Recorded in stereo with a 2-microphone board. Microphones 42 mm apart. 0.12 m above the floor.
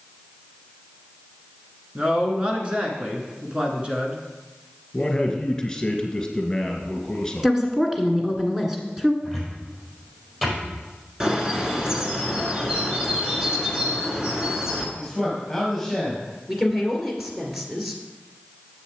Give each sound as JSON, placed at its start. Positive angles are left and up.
{"t": 1.9, "sound": "a man speaking", "side_deg": -25, "distance_m": 1.2}
{"t": 4.9, "sound": "a man speaking", "side_deg": 15, "distance_m": 1.4}
{"t": 7.4, "sound": "a woman speaking", "side_deg": -10, "distance_m": 1.3}
{"t": 9.2, "sound": "a cupboard door", "side_deg": -5, "distance_m": 4.5}
{"t": 11.2, "sound": "a bird", "side_deg": -15, "distance_m": 1.4}
{"t": 15.0, "sound": "a man speaking", "side_deg": 5, "distance_m": 2.5}
{"t": 16.5, "sound": "a woman speaking", "side_deg": -5, "distance_m": 2.0}